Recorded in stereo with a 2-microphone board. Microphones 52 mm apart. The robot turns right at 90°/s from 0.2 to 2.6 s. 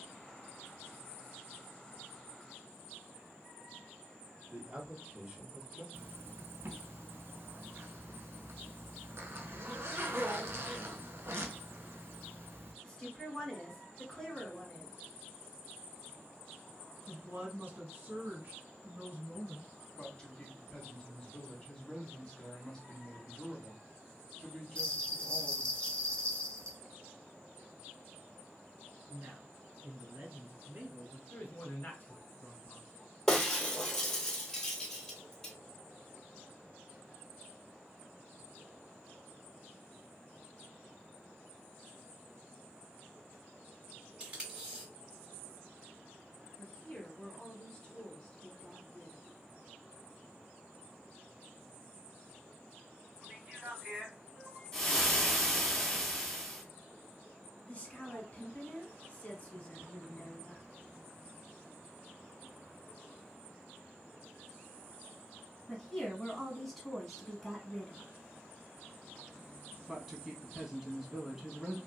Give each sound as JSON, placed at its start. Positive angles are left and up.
{"t": 4.5, "sound": "a man speaking", "side_deg": -25, "distance_m": 1.8}
{"t": 5.9, "sound": "a zipper", "side_deg": -65, "distance_m": 0.6}
{"t": 12.8, "sound": "a woman speaking", "side_deg": 15, "distance_m": 1.5}
{"t": 17.1, "sound": "a woman speaking", "side_deg": -40, "distance_m": 2.0}
{"t": 20.0, "sound": "a man speaking", "side_deg": 15, "distance_m": 1.3}
{"t": 24.8, "sound": "a bell", "side_deg": 25, "distance_m": 0.7}
{"t": 29.1, "sound": "a man speaking", "side_deg": -50, "distance_m": 1.5}
{"t": 31.3, "sound": "a man speaking", "side_deg": 35, "distance_m": 1.2}
{"t": 33.3, "sound": "breaking glass", "side_deg": 15, "distance_m": 1.2}
{"t": 44.2, "sound": "tape being pulled", "side_deg": -25, "distance_m": 2.0}
{"t": 46.6, "sound": "a woman speaking", "side_deg": 15, "distance_m": 1.1}
{"t": 53.2, "sound": "a man speaking", "side_deg": -20, "distance_m": 1.3}
{"t": 54.7, "sound": "frying", "side_deg": 10, "distance_m": 1.3}
{"t": 57.6, "sound": "a woman speaking", "side_deg": 35, "distance_m": 1.2}
{"t": 65.7, "sound": "a woman speaking", "side_deg": 5, "distance_m": 1.2}
{"t": 69.9, "sound": "a man speaking", "side_deg": -10, "distance_m": 1.1}